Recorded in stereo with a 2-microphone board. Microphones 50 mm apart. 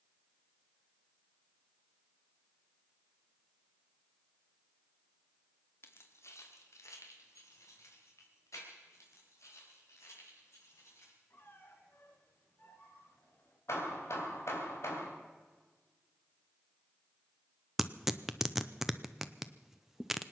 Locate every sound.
5.8 s keys jangling: 55° left (ahead or behind), 1.8 m; by 11.1 s 75° left (ahead or behind), 7.5 m
11.3 s a squeak: 50° left (ahead or behind), 3 m
13.7 s hammering: 65° left (ahead or behind), 4 m
17.8 s tearing paper: 5° right (ahead or behind), 0.7 m